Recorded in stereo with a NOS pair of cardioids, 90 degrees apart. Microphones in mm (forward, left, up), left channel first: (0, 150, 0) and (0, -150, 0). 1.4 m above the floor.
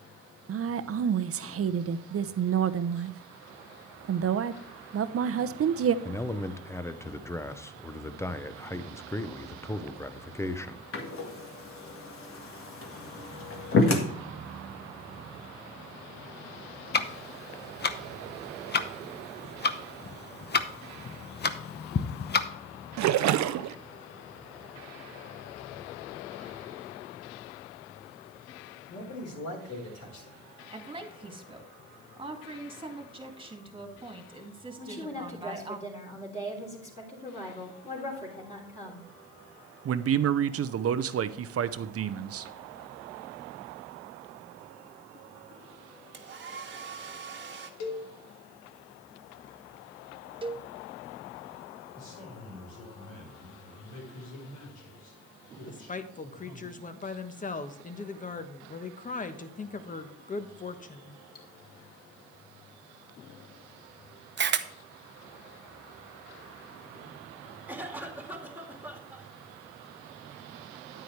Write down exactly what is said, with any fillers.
I always hated it, this northern life. And though I love my husband dear... An element added to the dress or to the diet heightens greatly the total gratification. Nobody's likely to touch that. At length he spoke, offering some objection to a point insisted when she went up to dress for dinner on the day of his expected arrival, Lord Rufford had not come. When Beamer reaches the Lotus Lake, he fights with demons. The spiteful creatures went by themselves into the garden, where they cried to think of her good fortune.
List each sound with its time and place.
0.5 s a woman speaking: 50° right, 0.8 m
6.0 s a man speaking: 10° left, 0.9 m
10.9 s a door slam: 45° left, 2.0 m
16.9 s ticking: 35° left, 0.9 m
23.0 s a splash: 65° right, 0.6 m
28.9 s a man speaking: 65° left, 4.5 m
30.7 s a woman speaking: 15° right, 2 m
34.8 s a woman speaking: 25° left, 3.5 m
39.9 s a man speaking: 50° right, 0.8 m
46.1 s a hair dryer: 40° right, 1.5 m
47.8 s a cowbell: 65° left, 2 m
50.4 s a cowbell: 15° right, 0.9 m
52.0 s a man speaking: 65° left, 5 m
55.7 s a woman speaking: 25° left, 1.2 m
61.4 s cutlery clinking: 30° left, 4 m
64.4 s a camera shutter: 35° right, 0.9 m
67.7 s a cough: 5° right, 2 m